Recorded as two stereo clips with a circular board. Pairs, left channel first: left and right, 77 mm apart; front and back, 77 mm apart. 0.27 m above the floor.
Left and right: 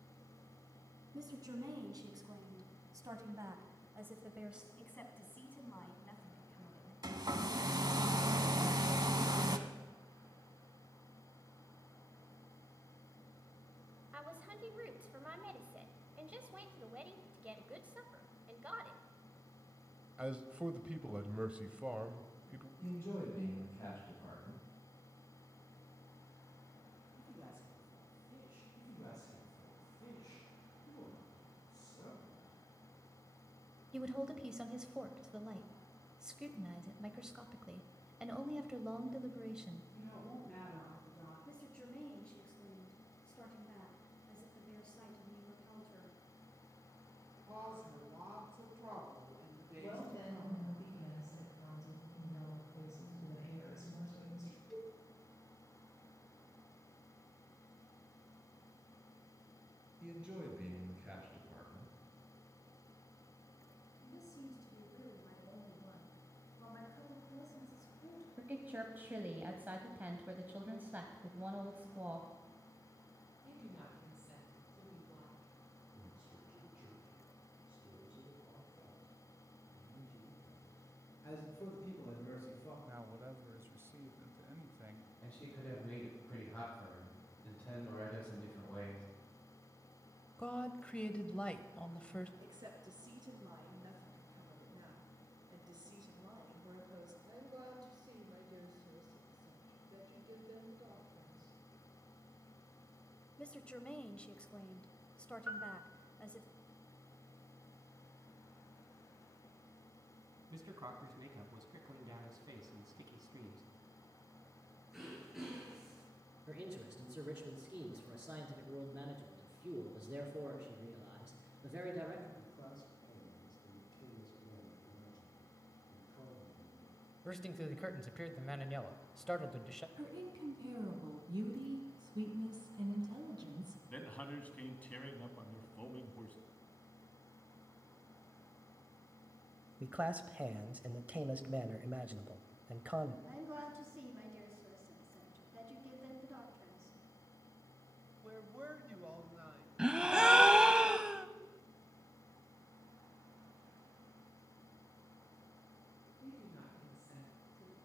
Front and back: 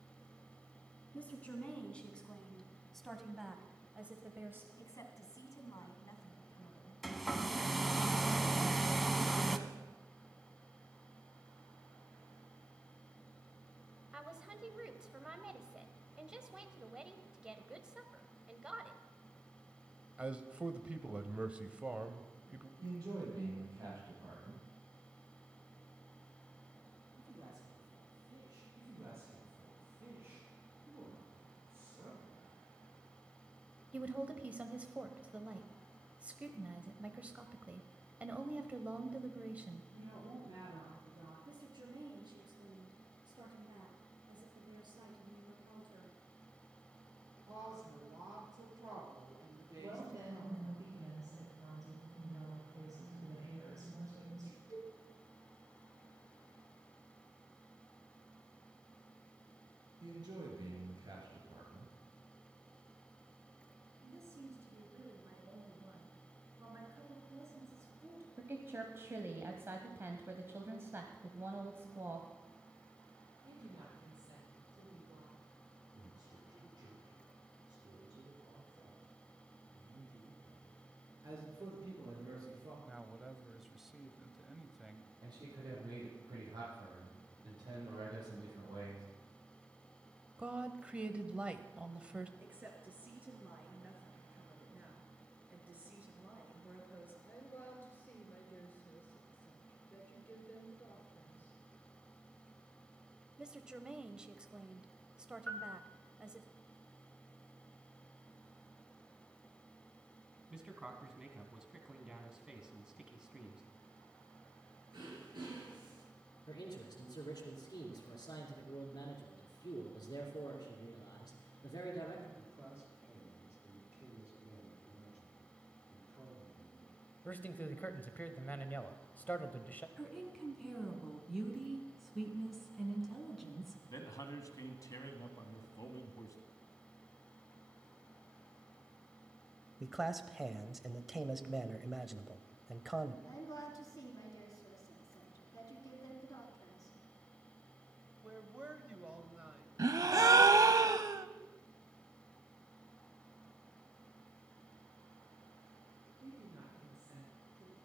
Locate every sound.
1.1 s a woman speaking: 70° right, 3 m; by 4.7 s 165° right, 1.3 m
4.8 s a woman speaking: 30° left, 2.5 m
7.0 s a hair dryer: 90° right, 1.0 m
14.1 s a woman speaking: 120° right, 1.2 m
20.2 s a man speaking: 135° right, 0.9 m
22.8 s a man speaking: 145° left, 9 m
27.2 s a man speaking: 155° right, 9.5 m
28.8 s a man speaking: 120° left, 6.5 m
33.9 s a woman speaking: 155° right, 1.0 m
39.9 s a woman speaking: 170° left, 6 m
41.5 s a woman speaking: 165° left, 4.5 m
47.5 s a woman speaking: 150° right, 7.5 m
49.8 s a woman speaking: 135° left, 5.5 m
54.7 s a cowbell: straight behind, 2.5 m
60.0 s a man speaking: 165° right, 5 m
64.0 s a woman speaking: 130° left, 4 m
68.4 s a woman speaking: 145° right, 1.3 m
73.4 s a woman speaking: 170° right, 9 m
75.9 s a man speaking: 165° right, 6.5 m
81.2 s a man speaking: 140° left, 6 m
82.8 s a man speaking: 100° right, 1.2 m
85.2 s a man speaking: 160° left, 9.5 m
90.4 s a woman speaking: 135° left, 0.9 m
92.4 s a woman speaking: 110° right, 3.5 m
97.2 s a woman speaking: 65° right, 3.5 m
103.4 s a woman speaking: 125° left, 0.9 m
105.5 s a piano: 50° right, 1.5 m
110.5 s a man speaking: 105° right, 2 m
114.9 s throat clearing: 175° right, 6 m
116.5 s a man speaking: 30° right, 3 m
122.3 s a man speaking: 110° left, 5 m
127.2 s a man speaking: 15° left, 1.0 m
130.0 s a woman speaking: 90° right, 2.5 m
133.9 s a man speaking: 25° left, 1.8 m
139.8 s a man speaking: 100° right, 0.9 m
143.2 s a woman speaking: 40° right, 3.5 m
148.2 s a man speaking: 135° right, 1.2 m
149.8 s a gasp: 165° right, 0.7 m
156.2 s a woman speaking: 135° left, 4.5 m